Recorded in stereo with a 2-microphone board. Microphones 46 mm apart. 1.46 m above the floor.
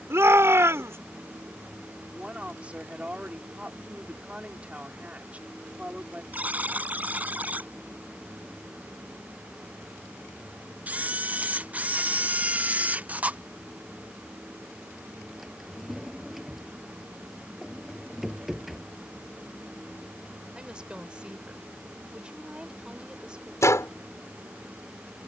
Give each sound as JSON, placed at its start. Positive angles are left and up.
{"t": 0.1, "sound": "a shout", "side_deg": -60}
{"t": 2.1, "sound": "a woman speaking", "side_deg": -25}
{"t": 6.3, "sound": "a buzzer", "side_deg": -30}
{"t": 10.9, "sound": "a camera shutter", "side_deg": -30}
{"t": 15.4, "sound": "a drawer", "side_deg": -5}
{"t": 20.6, "sound": "a woman speaking", "side_deg": -20}
{"t": 23.6, "sound": "a gunshot", "side_deg": 80}